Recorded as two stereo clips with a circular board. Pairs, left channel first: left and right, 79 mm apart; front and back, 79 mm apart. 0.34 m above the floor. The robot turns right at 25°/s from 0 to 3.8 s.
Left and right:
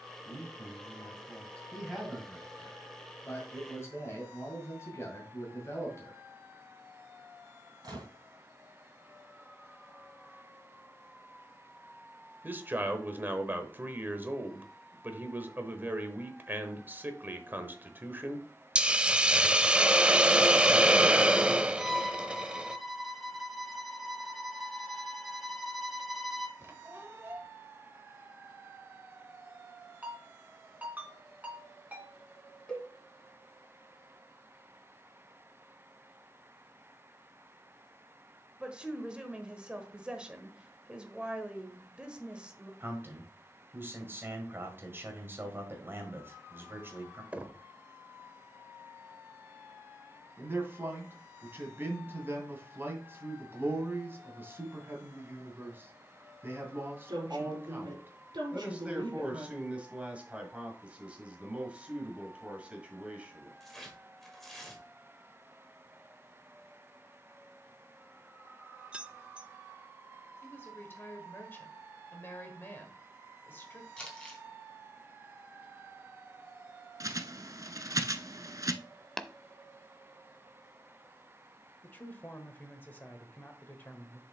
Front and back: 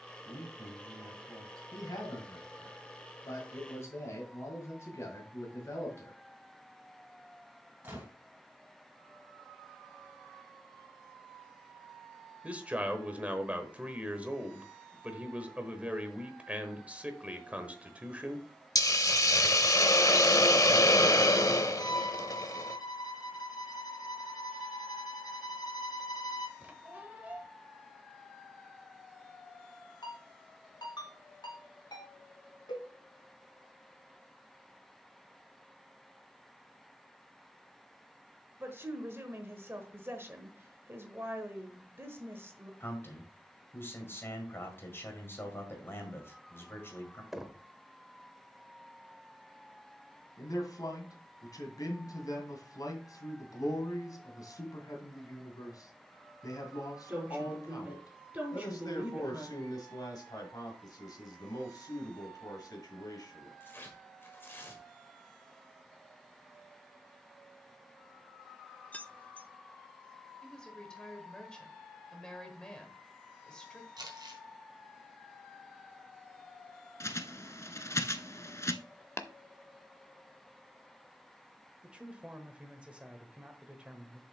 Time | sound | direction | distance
0.2 | a man speaking | 130° left | 2.5 m
1.7 | a man speaking | 5° right | 2 m
7.8 | a gunshot | 115° right | 4.5 m
12.4 | a man speaking | 120° right | 1.0 m
18.8 | a hiss | 20° right | 0.6 m
21.8 | a violin | straight ahead | 0.9 m
26.6 | a squeak | 125° right | 0.9 m
30.0 | a ringtone | 20° right | 3 m
32.7 | a cowbell | 15° left | 1.3 m
38.6 | a woman speaking | 155° right | 1.1 m
42.8 | a man speaking | 45° right | 2 m
47.3 | knocking | 100° right | 0.6 m
50.4 | a man speaking | 30° right | 2 m
57.1 | a woman speaking | 110° right | 4 m
58.5 | a man speaking | 20° right | 1.6 m
63.6 | tearing paper | 5° left | 1.6 m
68.9 | keys jangling | 40° right | 0.5 m
70.4 | a woman speaking | 70° left | 1.5 m
74.0 | crumpling | 170° left | 3 m
77.0 | a bird | 50° right | 0.7 m
79.2 | tapping | 10° left | 0.5 m
81.8 | a man speaking | 120° left | 1.0 m